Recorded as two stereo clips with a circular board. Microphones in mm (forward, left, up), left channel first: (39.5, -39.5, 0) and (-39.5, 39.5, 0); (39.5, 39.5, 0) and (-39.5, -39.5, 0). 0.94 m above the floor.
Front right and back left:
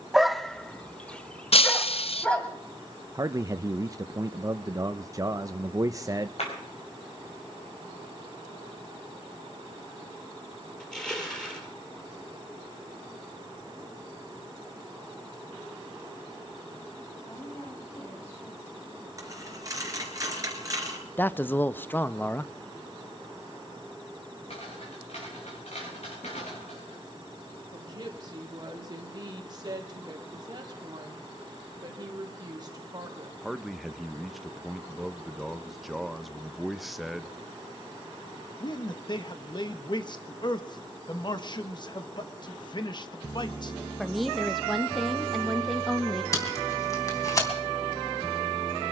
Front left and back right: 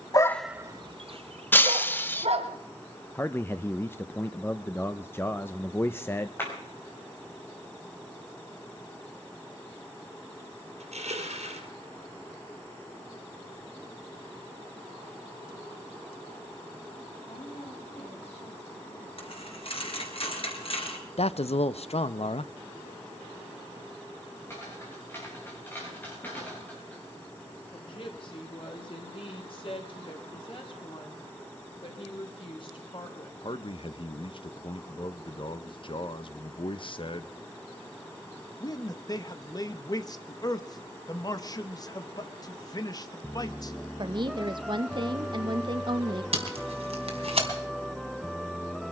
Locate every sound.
0.1 s a dog barking: 50° left, 0.5 m; by 2.5 s 125° right, 2 m
1.5 s breaking glass: 25° right, 0.5 m
3.1 s a man speaking: 100° left, 0.5 m
6.4 s a clap: 25° right, 5 m
10.8 s crushing: 130° right, 3.5 m
17.3 s a woman speaking: 20° left, 6.5 m
19.2 s a dropped coin: 75° left, 3.5 m
21.2 s a man speaking: 25° left, 0.5 m
24.5 s footsteps: 25° right, 8 m; by 27.0 s 30° right, 6.5 m
27.7 s a woman speaking: 85° left, 3.5 m
33.4 s a man speaking: 45° left, 0.7 m
38.6 s a man speaking: 5° right, 1.1 m
44.0 s a woman speaking: 135° right, 1.0 m
46.3 s tape being pulled: 105° right, 3 m